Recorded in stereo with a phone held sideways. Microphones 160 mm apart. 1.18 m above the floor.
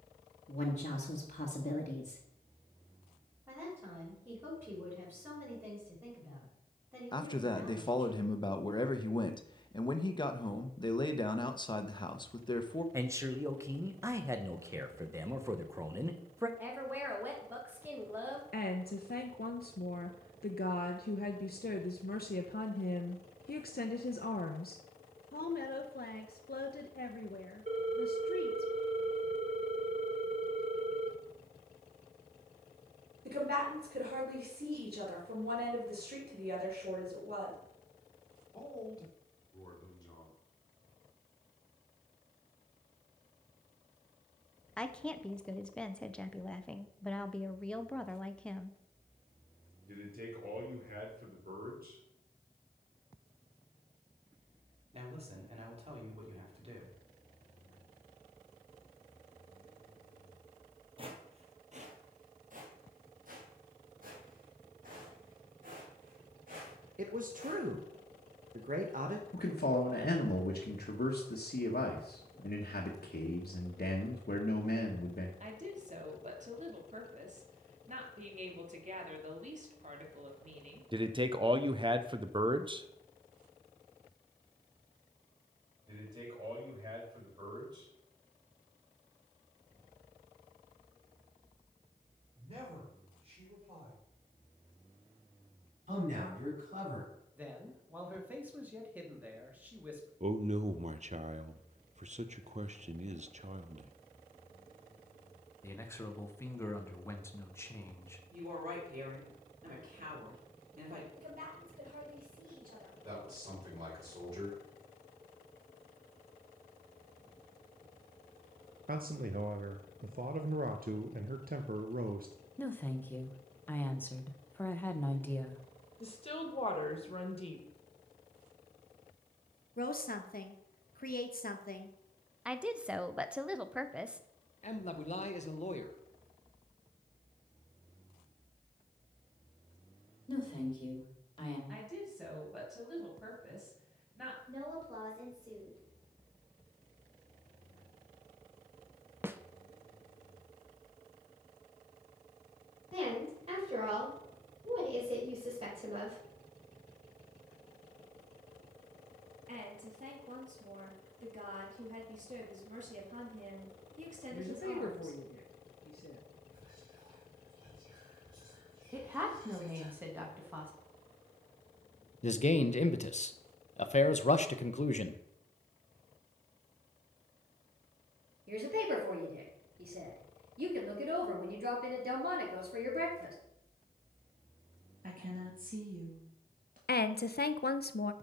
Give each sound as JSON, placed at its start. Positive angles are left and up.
{"t": 0.5, "sound": "a woman speaking", "side_deg": 45, "distance_m": 1.5}
{"t": 3.5, "sound": "a woman speaking", "side_deg": -15, "distance_m": 4.5}
{"t": 7.1, "sound": "a man speaking", "side_deg": 30, "distance_m": 0.9}
{"t": 12.9, "sound": "a man speaking", "side_deg": -20, "distance_m": 1.0}
{"t": 16.6, "sound": "a woman speaking", "side_deg": -10, "distance_m": 2.5}
{"t": 18.5, "sound": "a woman speaking", "side_deg": 70, "distance_m": 0.8}
{"t": 25.3, "sound": "a woman speaking", "side_deg": 70, "distance_m": 0.8}
{"t": 27.7, "sound": "a ringtone", "side_deg": -45, "distance_m": 1.2}
{"t": 33.2, "sound": "a woman speaking", "side_deg": -80, "distance_m": 3.5}
{"t": 38.5, "sound": "a man speaking", "side_deg": 25, "distance_m": 2.5}
{"t": 44.8, "sound": "a woman speaking", "side_deg": 5, "distance_m": 0.7}
{"t": 49.9, "sound": "a man speaking", "side_deg": -65, "distance_m": 3.0}
{"t": 54.9, "sound": "a man speaking", "side_deg": -40, "distance_m": 2.5}
{"t": 61.0, "sound": "footsteps", "side_deg": -35, "distance_m": 1.5}
{"t": 67.0, "sound": "a man speaking", "side_deg": -55, "distance_m": 0.9}
{"t": 69.3, "sound": "a man speaking", "side_deg": 60, "distance_m": 1.3}
{"t": 75.4, "sound": "a woman speaking", "side_deg": -50, "distance_m": 2.0}
{"t": 80.9, "sound": "a man speaking", "side_deg": -30, "distance_m": 0.6}
{"t": 85.9, "sound": "a man speaking", "side_deg": -25, "distance_m": 5.0}
{"t": 92.4, "sound": "a man speaking", "side_deg": -35, "distance_m": 4.0}
{"t": 95.9, "sound": "a man speaking", "side_deg": -55, "distance_m": 5.0}
{"t": 97.4, "sound": "a man speaking", "side_deg": -10, "distance_m": 2.0}
{"t": 100.2, "sound": "a man speaking", "side_deg": -45, "distance_m": 0.6}
{"t": 105.6, "sound": "a man speaking", "side_deg": 15, "distance_m": 1.3}
{"t": 108.3, "sound": "a woman speaking", "side_deg": -55, "distance_m": 3.5}
{"t": 111.2, "sound": "a woman speaking", "side_deg": -60, "distance_m": 4.5}
{"t": 113.0, "sound": "a man speaking", "side_deg": -35, "distance_m": 5.0}
{"t": 118.9, "sound": "a man speaking", "side_deg": -65, "distance_m": 0.6}
{"t": 122.6, "sound": "a woman speaking", "side_deg": 10, "distance_m": 1.0}
{"t": 126.0, "sound": "a woman speaking", "side_deg": 35, "distance_m": 1.6}
{"t": 129.8, "sound": "a woman speaking", "side_deg": 65, "distance_m": 1.1}
{"t": 132.4, "sound": "a woman speaking", "side_deg": -5, "distance_m": 0.6}
{"t": 134.6, "sound": "a man speaking", "side_deg": 45, "distance_m": 1.0}
{"t": 140.3, "sound": "a woman speaking", "side_deg": 30, "distance_m": 3.0}
{"t": 141.7, "sound": "a woman speaking", "side_deg": -5, "distance_m": 4.5}
{"t": 144.5, "sound": "a woman speaking", "side_deg": -25, "distance_m": 4.0}
{"t": 149.2, "sound": "a snare drum", "side_deg": -15, "distance_m": 0.5}
{"t": 152.9, "sound": "a woman speaking", "side_deg": -35, "distance_m": 4.0}
{"t": 159.5, "sound": "a woman speaking", "side_deg": -50, "distance_m": 2.5}
{"t": 164.3, "sound": "a woman speaking", "side_deg": 75, "distance_m": 1.0}
{"t": 166.5, "sound": "whispering", "side_deg": -25, "distance_m": 5.0}
{"t": 168.9, "sound": "a woman speaking", "side_deg": -15, "distance_m": 1.8}
{"t": 172.2, "sound": "a man speaking", "side_deg": 45, "distance_m": 0.7}
{"t": 178.5, "sound": "a woman speaking", "side_deg": -75, "distance_m": 3.0}
{"t": 185.0, "sound": "a woman speaking", "side_deg": -55, "distance_m": 2.5}
{"t": 186.9, "sound": "a woman speaking", "side_deg": 80, "distance_m": 0.6}